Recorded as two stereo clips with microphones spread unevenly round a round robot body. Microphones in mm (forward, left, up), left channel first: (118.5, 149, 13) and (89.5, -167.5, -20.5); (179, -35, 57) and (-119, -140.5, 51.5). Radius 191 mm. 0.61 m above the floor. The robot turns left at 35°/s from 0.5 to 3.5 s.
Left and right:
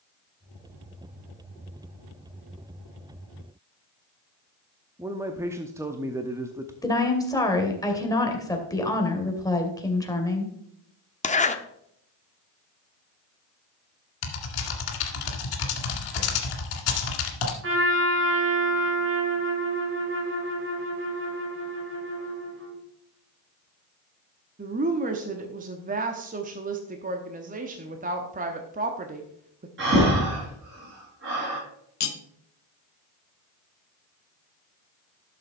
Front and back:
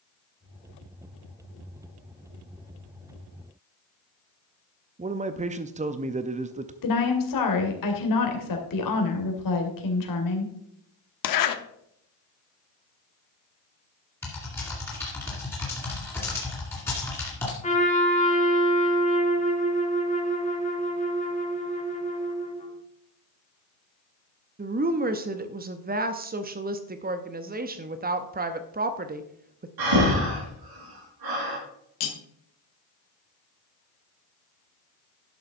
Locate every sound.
5.0 s a man speaking: 145° right, 0.6 m
6.8 s a woman speaking: 5° left, 2.5 m
11.2 s a zipper: 15° left, 1.0 m
14.2 s typing on a keyboard: 105° left, 1.9 m
17.6 s a trumpet: 50° right, 2.5 m
24.6 s a woman speaking: 125° right, 0.8 m
29.8 s breathing: 160° right, 6 m
32.0 s cutlery clinking: 45° left, 1.5 m